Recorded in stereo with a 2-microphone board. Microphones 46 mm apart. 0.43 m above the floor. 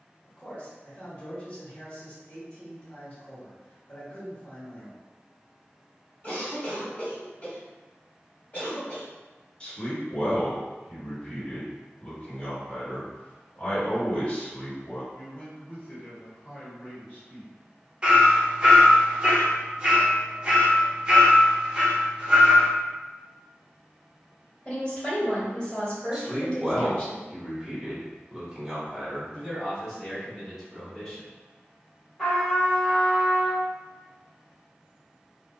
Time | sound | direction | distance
0.2 | a man speaking | 30° left (ahead or behind) | 1.1 m
6.2 | a cough | 30° left (ahead or behind) | 1.8 m
9.6 | a man speaking | 30° left (ahead or behind) | 1.6 m
15.1 | a man speaking | 40° left (ahead or behind) | 1.6 m
18.0 | hammering | 20° right (ahead or behind) | 0.9 m
24.6 | a woman speaking | 20° left (ahead or behind) | 1.7 m
26.1 | a man speaking | 15° right (ahead or behind) | 1.2 m
29.3 | a man speaking | 10° left (ahead or behind) | 1.2 m
32.2 | a trumpet | 10° left (ahead or behind) | 1.2 m